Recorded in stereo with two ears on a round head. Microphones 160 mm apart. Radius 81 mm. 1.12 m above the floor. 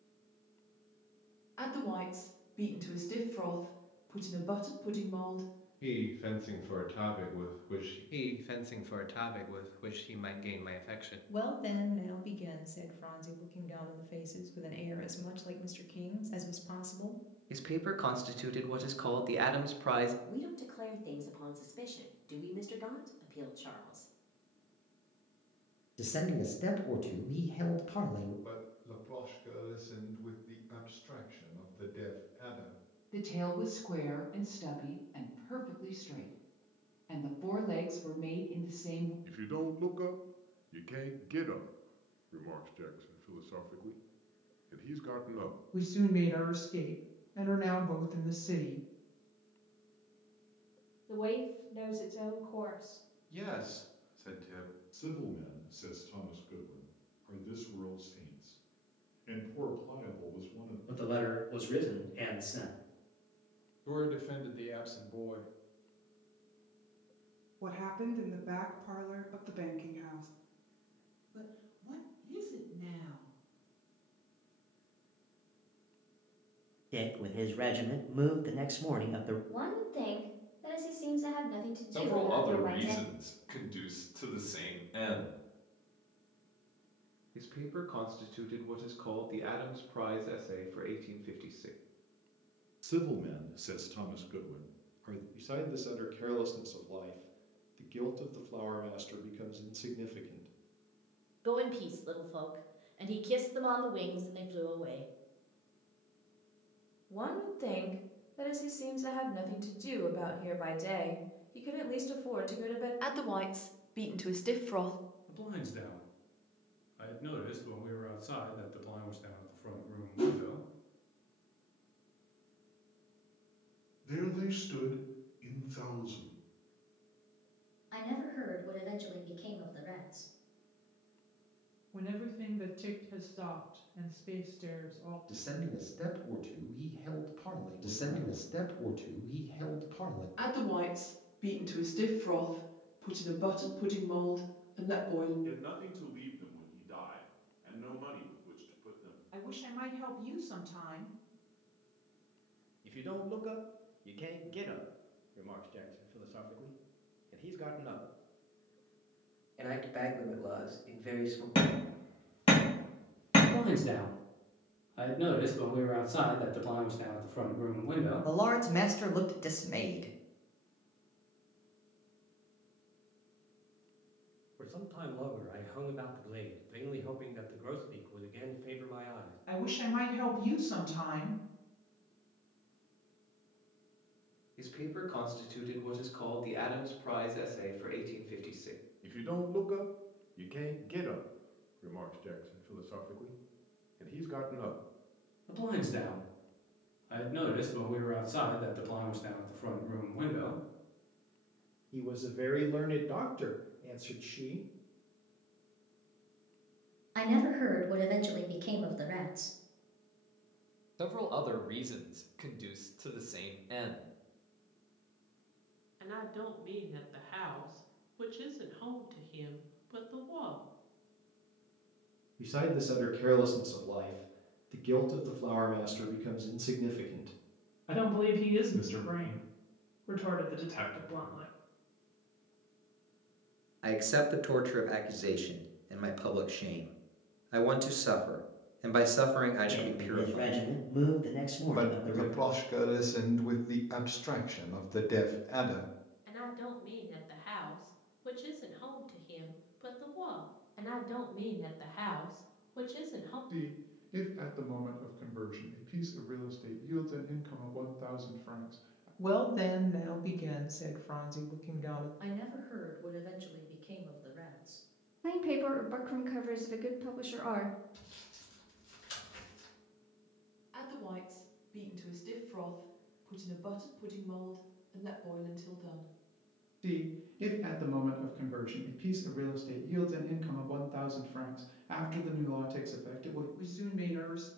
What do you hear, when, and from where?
1.6 s a woman speaking: 15° left (ahead or behind), 1.2 m
5.8 s a man speaking: 70° left (ahead or behind), 0.6 m
8.1 s a man speaking: 65° left (ahead or behind), 0.5 m
11.3 s a woman speaking: 40° left (ahead or behind), 0.7 m
17.5 s a man speaking: 70° right (ahead or behind), 0.6 m
20.2 s a woman speaking: 20° left (ahead or behind), 1.2 m
26.0 s a man speaking: 40° left (ahead or behind), 0.6 m
28.4 s a man speaking: 10° left (ahead or behind), 1.8 m
33.1 s a woman speaking: 20° left (ahead or behind), 0.8 m
39.2 s a man speaking: 75° right (ahead or behind), 0.5 m
45.7 s a woman speaking: 15° left (ahead or behind), 0.8 m
51.1 s a woman speaking: 35° left (ahead or behind), 0.6 m
53.3 s a man speaking: 5° left (ahead or behind), 1.1 m
54.9 s a man speaking: 65° left (ahead or behind), 1.7 m
60.9 s a man speaking: 50° left (ahead or behind), 1.6 m
63.9 s a man speaking: 30° left (ahead or behind), 0.7 m
67.6 s a woman speaking: 50° right (ahead or behind), 0.7 m
71.3 s a woman speaking: 75° right (ahead or behind), 1.5 m
76.9 s a man speaking: 10° right (ahead or behind), 0.5 m
79.5 s a woman speaking: 50° left (ahead or behind), 1.5 m
81.9 s a man speaking: 30° left (ahead or behind), 1.2 m
87.3 s a man speaking: 80° right, 0.5 m
92.8 s a man speaking: 65° right (ahead or behind), 0.7 m
95.3 s a man speaking: 40° right (ahead or behind), 0.8 m
101.5 s a woman speaking: 35° right (ahead or behind), 0.7 m
107.1 s a woman speaking: 15° left (ahead or behind), 0.8 m
113.0 s a woman speaking: 5° left (ahead or behind), 0.6 m
115.3 s a man speaking: 55° left (ahead or behind), 0.8 m
120.2 s a whoosh: 30° left (ahead or behind), 0.7 m
124.0 s a man speaking: 60° left (ahead or behind), 1.8 m
127.9 s a woman speaking: 75° left (ahead or behind), 2 m
131.9 s a woman speaking: 15° right (ahead or behind), 0.6 m
135.3 s a man speaking: 5° right (ahead or behind), 1.1 m
137.8 s a man speaking: 30° left (ahead or behind), 0.8 m
140.4 s a woman speaking: 65° left (ahead or behind), 1.8 m
145.4 s a man speaking: 55° right (ahead or behind), 1.0 m
149.3 s a woman speaking: 35° right (ahead or behind), 0.7 m
152.8 s a man speaking: 40° right (ahead or behind), 0.8 m
159.6 s a man speaking: 5° right (ahead or behind), 1.6 m
161.6 s hammering: 30° left (ahead or behind), 1.3 m
163.4 s a man speaking: 30° left (ahead or behind), 2 m
168.2 s a man speaking: 15° left (ahead or behind), 0.6 m
174.6 s a man speaking: 10° right (ahead or behind), 0.9 m
179.5 s a woman speaking: 50° left (ahead or behind), 1.3 m
184.6 s a man speaking: 50° left (ahead or behind), 1.4 m
189.0 s a man speaking: 10° right (ahead or behind), 0.8 m
195.5 s a man speaking: 45° left (ahead or behind), 1.3 m
201.9 s a man speaking: 10° right (ahead or behind), 0.7 m
207.2 s a woman speaking: 50° right (ahead or behind), 1.0 m
211.0 s a man speaking: 25° right (ahead or behind), 0.6 m
216.0 s a woman speaking: 80° right, 0.9 m
222.4 s a man speaking: 80° right, 0.8 m
227.9 s a woman speaking: 30° left (ahead or behind), 0.8 m
233.8 s a man speaking: 85° right, 0.6 m
239.7 s a man speaking: 50° left (ahead or behind), 0.7 m
241.8 s a man speaking: 20° left (ahead or behind), 0.7 m
246.3 s a woman speaking: 60° left (ahead or behind), 1.0 m
250.8 s a woman speaking: 20° left (ahead or behind), 0.8 m
253.5 s a man speaking: 20° right (ahead or behind), 0.8 m
259.2 s a woman speaking: 15° left (ahead or behind), 0.8 m
262.2 s a woman speaking: 10° right (ahead or behind), 1.3 m
265.2 s a woman speaking: 10° right (ahead or behind), 0.6 m
267.9 s sawing: 75° left (ahead or behind), 1.5 m
270.7 s a woman speaking: 5° left (ahead or behind), 1.9 m
276.8 s a man speaking: 35° right (ahead or behind), 0.8 m
283.6 s a woman speaking: 75° left (ahead or behind), 1.6 m